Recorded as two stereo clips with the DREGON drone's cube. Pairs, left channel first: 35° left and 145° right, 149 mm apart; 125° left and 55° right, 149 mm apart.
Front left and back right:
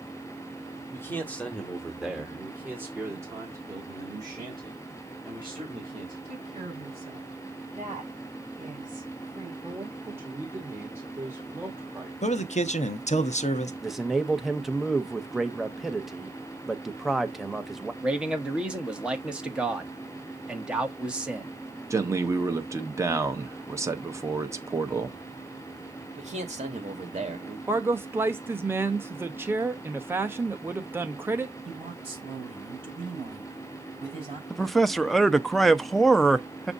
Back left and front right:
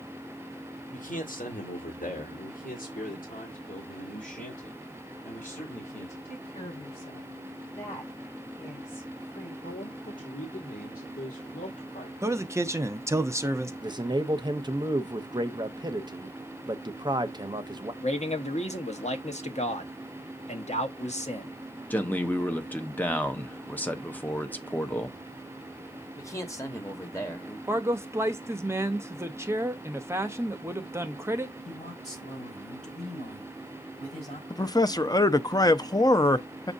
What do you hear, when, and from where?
0.9 s a man speaking: 105° left, 1.5 m; by 6.1 s 160° left, 3.5 m
6.2 s a woman speaking: 165° left, 5 m
7.7 s a woman speaking: 175° left, 2.5 m
9.6 s a man speaking: 145° left, 1.7 m
12.2 s a man speaking: 15° left, 0.7 m
13.8 s a man speaking: 60° right, 0.8 m
18.0 s a man speaking: 135° left, 1.3 m
21.9 s a man speaking: 175° right, 0.9 m
26.2 s a man speaking: 170° right, 1.8 m
27.7 s a man speaking: 95° right, 0.9 m
31.6 s a man speaking: 165° left, 4.5 m
34.5 s a man speaking: 120° left, 0.5 m